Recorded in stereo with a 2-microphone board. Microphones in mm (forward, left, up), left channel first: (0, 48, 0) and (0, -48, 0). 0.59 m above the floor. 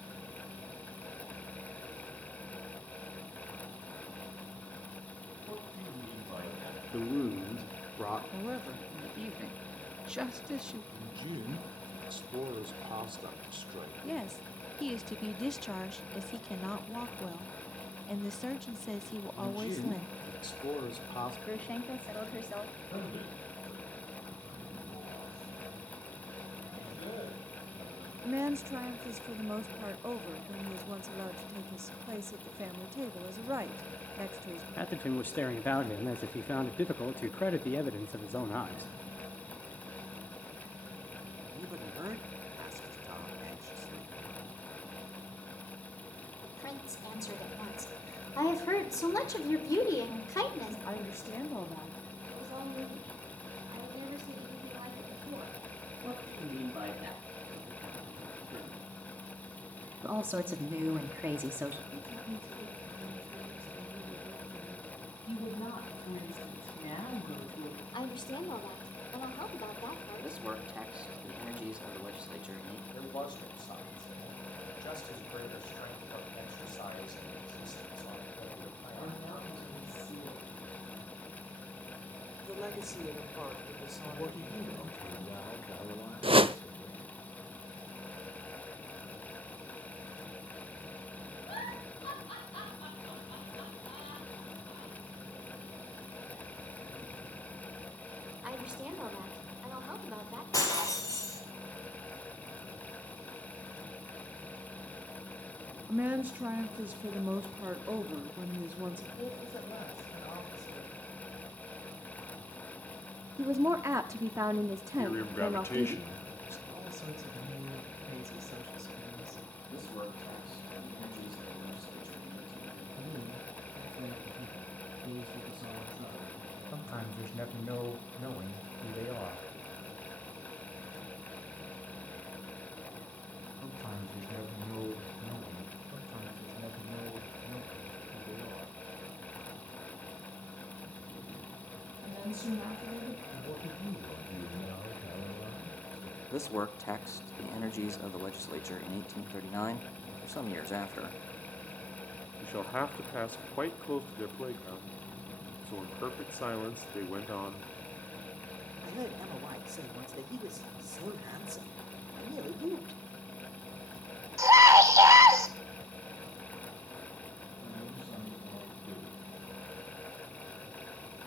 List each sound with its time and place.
5.5 s a man speaking: 10° left (ahead or behind), 4.5 m
6.9 s a man speaking: 10° left (ahead or behind), 1.2 m
8.3 s a woman speaking: 10° right (ahead or behind), 0.6 m
10.9 s a man speaking: 55° right (ahead or behind), 1.2 m
14.0 s a woman speaking: 5° left (ahead or behind), 0.6 m
19.4 s a man speaking: 55° left (ahead or behind), 1.7 m
21.5 s a woman speaking: 15° left (ahead or behind), 1.0 m
22.9 s a man speaking: 65° left (ahead or behind), 4 m
28.2 s a woman speaking: 25° right (ahead or behind), 0.6 m
34.8 s a man speaking: 20° left (ahead or behind), 0.6 m
41.5 s a man speaking: 30° right (ahead or behind), 1.0 m
46.4 s a woman speaking: 35° left (ahead or behind), 2.5 m
50.9 s a woman speaking: 25° left (ahead or behind), 1.2 m
52.3 s a woman speaking: 40° right (ahead or behind), 6.5 m
56.0 s a man speaking: 25° right (ahead or behind), 8 m
60.0 s a woman speaking: 20° right (ahead or behind), 1.1 m
61.9 s a woman speaking: 20° right (ahead or behind), 8 m
65.3 s a woman speaking: 75° left (ahead or behind), 5 m
67.9 s a woman speaking: 55° left (ahead or behind), 1.8 m
70.2 s a man speaking: 10° right (ahead or behind), 1.8 m
72.9 s a man speaking: 50° left (ahead or behind), 4 m
79.0 s a woman speaking: 80° left, 9.5 m
82.4 s a woman speaking: 5° right (ahead or behind), 2 m
84.0 s a man speaking: 30° left (ahead or behind), 2.5 m
86.2 s a whoosh: 70° right (ahead or behind), 0.5 m
91.5 s a giggle: 85° left, 6 m
98.4 s a woman speaking: 10° right (ahead or behind), 2.5 m
100.5 s breaking glass: 35° left (ahead or behind), 6 m
105.9 s a woman speaking: 20° right (ahead or behind), 1.0 m
109.2 s a woman speaking: 45° left (ahead or behind), 3.5 m
113.4 s a woman speaking: 30° right (ahead or behind), 0.8 m
115.0 s a man speaking: 25° left (ahead or behind), 1.2 m
116.7 s a woman speaking: 30° right (ahead or behind), 3.5 m
119.7 s a man speaking: 50° left (ahead or behind), 7.5 m
123.0 s a man speaking: 65° right (ahead or behind), 5.5 m
126.7 s a man speaking: 25° left (ahead or behind), 2.5 m
133.6 s a man speaking: 10° left (ahead or behind), 4 m
135.9 s a man speaking: 35° right (ahead or behind), 2.5 m
142.0 s a woman speaking: 25° right (ahead or behind), 4 m
143.3 s a man speaking: 70° left (ahead or behind), 2 m
146.3 s a man speaking: 30° left (ahead or behind), 0.8 m
152.4 s a man speaking: 15° left (ahead or behind), 0.8 m
158.8 s a man speaking: 40° right (ahead or behind), 1.7 m
164.4 s a scream: 30° right (ahead or behind), 1.5 m
167.6 s a man speaking: 70° left (ahead or behind), 9.5 m